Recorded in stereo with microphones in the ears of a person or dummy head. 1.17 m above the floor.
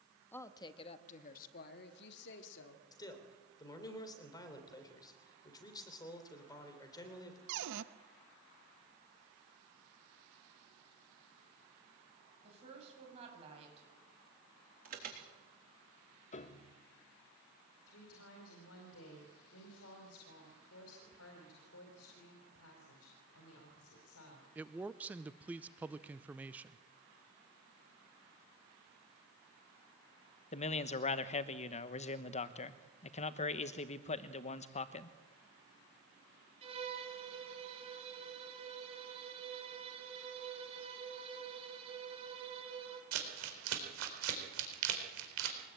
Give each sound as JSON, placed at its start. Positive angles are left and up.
{"t": 0.3, "sound": "a woman speaking", "side_deg": 15, "distance_m": 1.5}
{"t": 2.9, "sound": "a man speaking", "side_deg": 20, "distance_m": 3.5}
{"t": 7.5, "sound": "a cupboard door", "side_deg": -70, "distance_m": 1.1}
{"t": 12.4, "sound": "a woman speaking", "side_deg": -35, "distance_m": 8.0}
{"t": 14.8, "sound": "an alarm", "side_deg": -45, "distance_m": 3.5}
{"t": 16.3, "sound": "a piano", "side_deg": 35, "distance_m": 1.3}
{"t": 17.9, "sound": "a woman speaking", "side_deg": 80, "distance_m": 5.0}
{"t": 24.6, "sound": "a man speaking", "side_deg": -5, "distance_m": 0.8}
{"t": 30.5, "sound": "a man speaking", "side_deg": 35, "distance_m": 1.1}
{"t": 36.6, "sound": "a violin", "side_deg": -30, "distance_m": 4.5}
{"t": 43.1, "sound": "crumpling", "side_deg": -80, "distance_m": 4.0}